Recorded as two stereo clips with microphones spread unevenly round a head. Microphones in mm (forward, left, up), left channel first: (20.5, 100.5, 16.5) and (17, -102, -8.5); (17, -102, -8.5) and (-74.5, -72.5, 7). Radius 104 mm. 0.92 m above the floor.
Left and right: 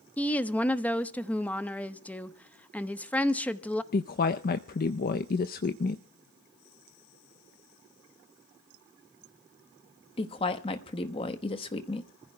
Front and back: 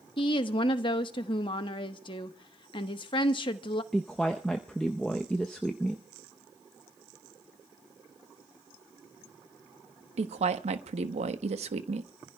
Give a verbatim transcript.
He is one of those to whom honor is due, and his friends should del- Be quiet, my pretty boy. Eat a sweetmeat. Be quiet, my pretty boy. Eat a sweetmeat.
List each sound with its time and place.
0.2 s a woman speaking: 5° left, 1.0 m
3.9 s a woman speaking: 55° left, 0.6 m
10.2 s a woman speaking: 155° left, 1.1 m